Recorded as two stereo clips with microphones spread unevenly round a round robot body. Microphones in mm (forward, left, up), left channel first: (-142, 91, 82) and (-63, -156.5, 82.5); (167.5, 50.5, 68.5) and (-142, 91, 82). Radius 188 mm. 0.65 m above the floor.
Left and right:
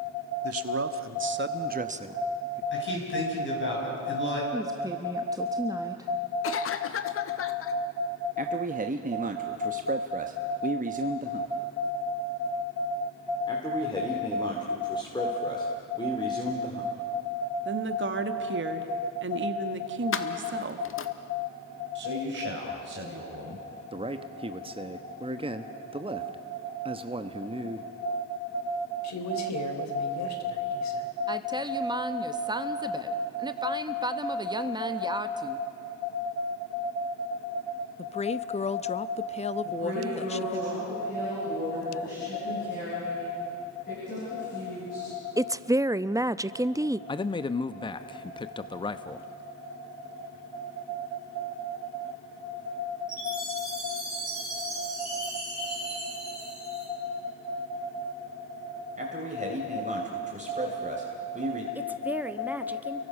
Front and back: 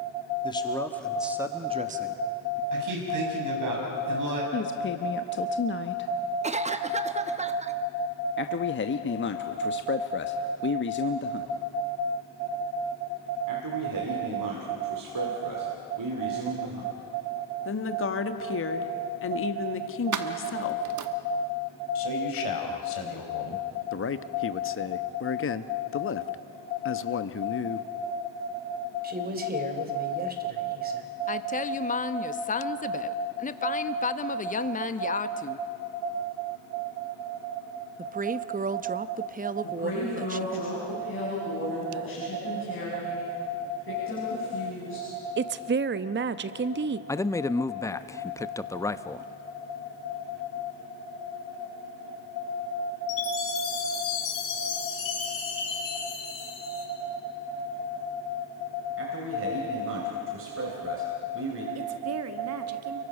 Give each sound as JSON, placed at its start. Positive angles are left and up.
{"t": 0.4, "sound": "a man speaking", "azimuth_deg": -80, "distance_m": 1.5}
{"t": 2.7, "sound": "a man speaking", "azimuth_deg": 150, "distance_m": 6.5}
{"t": 4.5, "sound": "a woman speaking", "azimuth_deg": -5, "distance_m": 0.9}
{"t": 6.4, "sound": "a cough", "azimuth_deg": 105, "distance_m": 1.0}
{"t": 8.4, "sound": "a man speaking", "azimuth_deg": -30, "distance_m": 0.8}
{"t": 13.5, "sound": "a man speaking", "azimuth_deg": 180, "distance_m": 3.0}
{"t": 17.6, "sound": "a woman speaking", "azimuth_deg": -45, "distance_m": 1.4}
{"t": 20.1, "sound": "keys jangling", "azimuth_deg": 145, "distance_m": 1.3}
{"t": 21.9, "sound": "a man speaking", "azimuth_deg": -20, "distance_m": 3.5}
{"t": 23.9, "sound": "a man speaking", "azimuth_deg": -15, "distance_m": 0.9}
{"t": 29.0, "sound": "a man speaking", "azimuth_deg": 110, "distance_m": 3.0}
{"t": 31.3, "sound": "a woman speaking", "azimuth_deg": -20, "distance_m": 0.9}
{"t": 38.0, "sound": "a woman speaking", "azimuth_deg": 140, "distance_m": 0.7}
{"t": 39.6, "sound": "a woman speaking", "azimuth_deg": 40, "distance_m": 7.0}
{"t": 45.4, "sound": "a woman speaking", "azimuth_deg": -145, "distance_m": 0.6}
{"t": 47.1, "sound": "a man speaking", "azimuth_deg": 60, "distance_m": 0.6}
{"t": 53.1, "sound": "a chime", "azimuth_deg": 15, "distance_m": 7.0}
{"t": 59.0, "sound": "a man speaking", "azimuth_deg": -135, "distance_m": 3.0}
{"t": 61.8, "sound": "a woman speaking", "azimuth_deg": -155, "distance_m": 1.4}